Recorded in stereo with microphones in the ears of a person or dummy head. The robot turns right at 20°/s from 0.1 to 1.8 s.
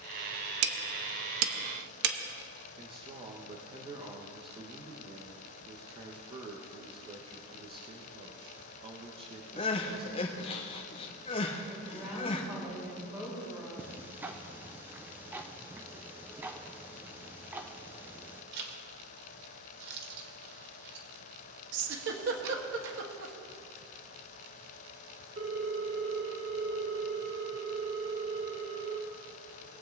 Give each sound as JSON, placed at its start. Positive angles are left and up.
{"t": 0.6, "sound": "hammering", "side_deg": -85, "distance_m": 1.2}
{"t": 2.8, "sound": "a man speaking", "side_deg": -25, "distance_m": 1.2}
{"t": 9.6, "sound": "crying", "side_deg": 30, "distance_m": 0.9}
{"t": 11.7, "sound": "a woman speaking", "side_deg": -20, "distance_m": 5.5}
{"t": 13.8, "sound": "ticking", "side_deg": -5, "distance_m": 0.6}
{"t": 18.5, "sound": "a zipper", "side_deg": -65, "distance_m": 1.5}
{"t": 21.7, "sound": "a giggle", "side_deg": -70, "distance_m": 1.4}
{"t": 25.4, "sound": "a ringtone", "side_deg": -40, "distance_m": 1.2}